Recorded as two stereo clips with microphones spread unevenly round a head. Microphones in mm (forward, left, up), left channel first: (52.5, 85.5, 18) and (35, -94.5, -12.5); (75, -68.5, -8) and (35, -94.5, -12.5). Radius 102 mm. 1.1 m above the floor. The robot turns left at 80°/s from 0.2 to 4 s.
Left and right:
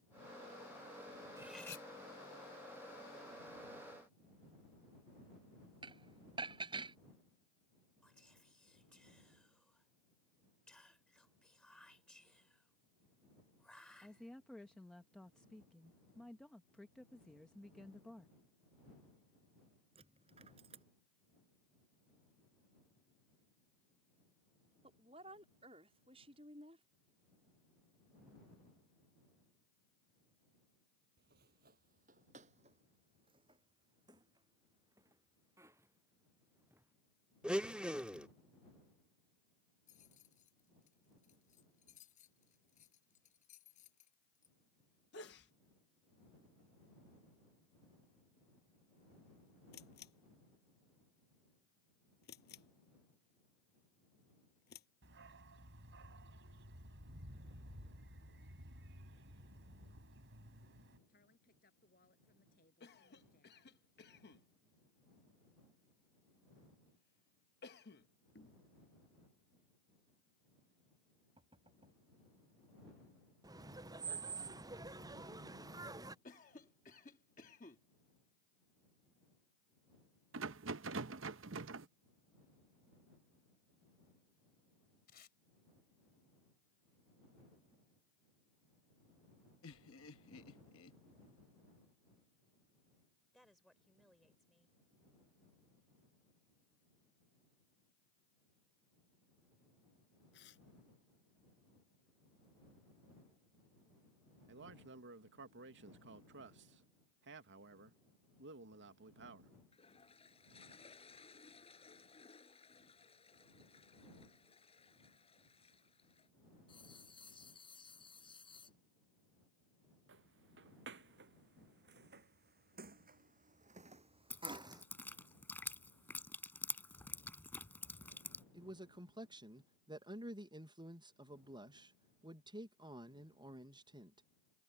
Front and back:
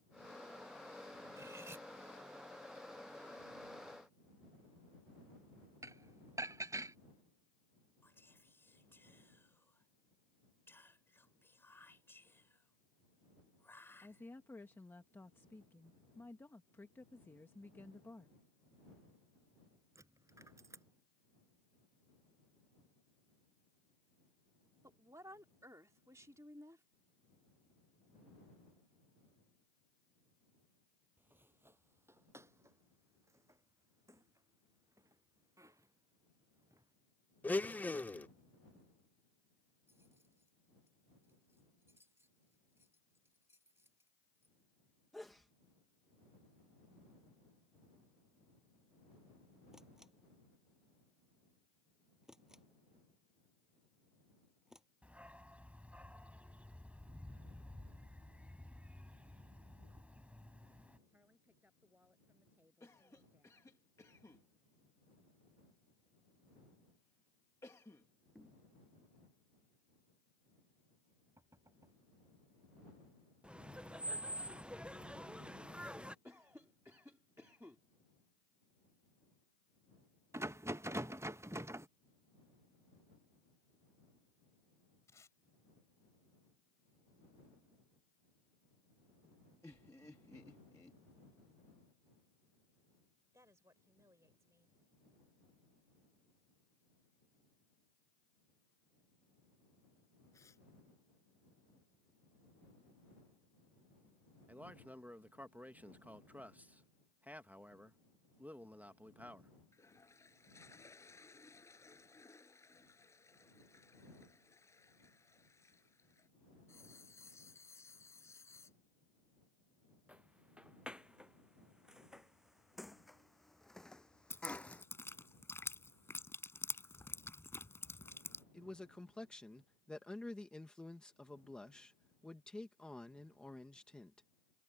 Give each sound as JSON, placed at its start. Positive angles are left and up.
{"t": 1.4, "sound": "cutlery clinking", "azimuth_deg": -175}
{"t": 5.8, "sound": "dishes clattering", "azimuth_deg": -165}
{"t": 8.0, "sound": "whispering", "azimuth_deg": 0}
{"t": 14.0, "sound": "a woman speaking", "azimuth_deg": -5}
{"t": 19.9, "sound": "a dropped coin", "azimuth_deg": -160}
{"t": 24.8, "sound": "a woman speaking", "azimuth_deg": -160}
{"t": 31.2, "sound": "footsteps", "azimuth_deg": -115}
{"t": 37.4, "sound": "a blender", "azimuth_deg": -15}
{"t": 39.9, "sound": "keys jangling", "azimuth_deg": 140}
{"t": 45.1, "sound": "a sneeze", "azimuth_deg": 120}
{"t": 49.7, "sound": "a camera shutter", "azimuth_deg": 125}
{"t": 55.0, "sound": "a dog barking", "azimuth_deg": -85}
{"t": 61.1, "sound": "a woman speaking", "azimuth_deg": 135}
{"t": 62.8, "sound": "a cough", "azimuth_deg": 55}
{"t": 68.3, "sound": "knocking", "azimuth_deg": 125}
{"t": 71.4, "sound": "knocking", "azimuth_deg": -165}
{"t": 73.4, "sound": "laughter", "azimuth_deg": -115}
{"t": 76.2, "sound": "a cough", "azimuth_deg": 140}
{"t": 80.3, "sound": "a rattle", "azimuth_deg": -125}
{"t": 85.1, "sound": "tape being pulled", "azimuth_deg": 50}
{"t": 89.6, "sound": "laughter", "azimuth_deg": 90}
{"t": 93.3, "sound": "a woman speaking", "azimuth_deg": 175}
{"t": 100.3, "sound": "tearing paper", "azimuth_deg": 65}
{"t": 104.5, "sound": "a man speaking", "azimuth_deg": -95}
{"t": 109.7, "sound": "a toilet flushing", "azimuth_deg": 30}
{"t": 116.7, "sound": "writing", "azimuth_deg": 25}
{"t": 120.1, "sound": "footsteps", "azimuth_deg": -80}
{"t": 124.3, "sound": "dripping", "azimuth_deg": 5}
{"t": 128.5, "sound": "a man speaking", "azimuth_deg": -35}